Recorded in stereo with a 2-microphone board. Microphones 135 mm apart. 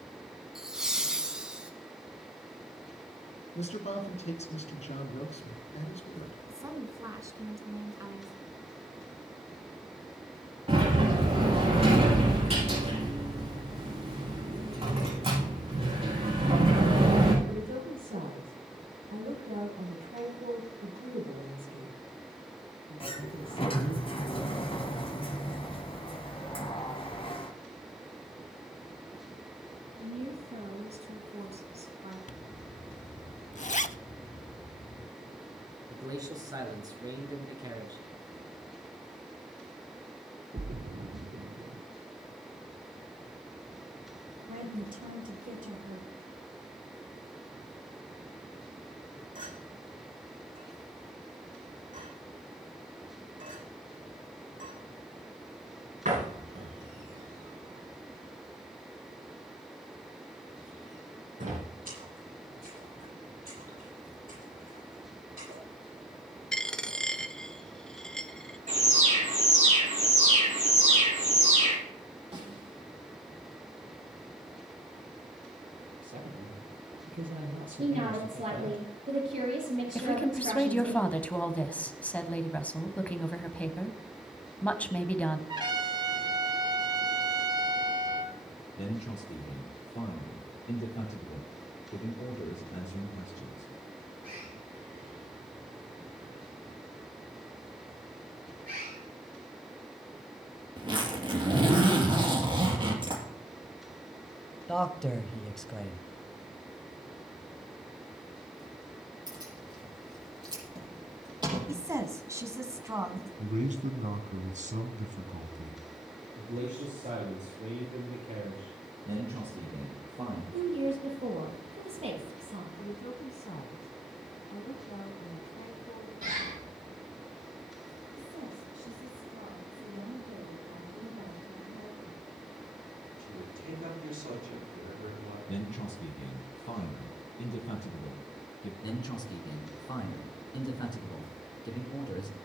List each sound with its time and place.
0.6 s laughter: 5° right (ahead or behind), 2.5 m
3.5 s a man speaking: 50° left (ahead or behind), 3 m
6.5 s a woman speaking: 20° right (ahead or behind), 2 m
10.7 s a sliding door: 45° right (ahead or behind), 8 m
17.4 s a woman speaking: 75° right (ahead or behind), 7.5 m
23.0 s a sliding door: 40° left (ahead or behind), 2.0 m
30.0 s a woman speaking: 45° right (ahead or behind), 3.5 m
32.3 s a zipper: 55° left (ahead or behind), 0.5 m
35.9 s a man speaking: 25° right (ahead or behind), 3.5 m
40.5 s a splash: 60° right (ahead or behind), 0.6 m
44.5 s a woman speaking: 75° right (ahead or behind), 6.5 m
49.4 s a clink: 65° right (ahead or behind), 9 m
56.0 s a door slam: 70° right (ahead or behind), 7.5 m
61.9 s a splash: 80° right, 9.5 m
66.5 s a dropped coin: 5° left (ahead or behind), 0.9 m
68.7 s an alarm: 55° right (ahead or behind), 6 m
72.3 s a snare drum: 40° right (ahead or behind), 7 m
76.0 s a man speaking: 70° right (ahead or behind), 5.5 m
77.8 s a woman speaking: 65° right (ahead or behind), 4.5 m
80.0 s a woman speaking: 10° left (ahead or behind), 1.5 m
85.5 s a trumpet: 35° right (ahead or behind), 4 m
88.8 s a man speaking: 45° left (ahead or behind), 3.5 m
94.2 s a bird: 75° right (ahead or behind), 6.5 m
100.8 s a zipper: 35° right (ahead or behind), 3.5 m
104.7 s a man speaking: 5° left (ahead or behind), 0.9 m
109.3 s keys jangling: 30° right (ahead or behind), 6.5 m
111.7 s a woman speaking: 20° right (ahead or behind), 2 m
113.4 s a man speaking: 60° right (ahead or behind), 2.5 m
116.4 s a man speaking: 60° right (ahead or behind), 5.5 m
119.0 s a man speaking: 35° right (ahead or behind), 5.5 m
120.5 s a woman speaking: 50° right (ahead or behind), 9 m
122.8 s a woman speaking: 50° left (ahead or behind), 2 m
126.2 s a bird: 80° right, 8.5 m
128.1 s a woman speaking: 65° right (ahead or behind), 10 m
133.2 s a man speaking: 80° right, 9.5 m
135.5 s a man speaking: 55° left (ahead or behind), 2 m
138.8 s a man speaking: 30° left (ahead or behind), 3.5 m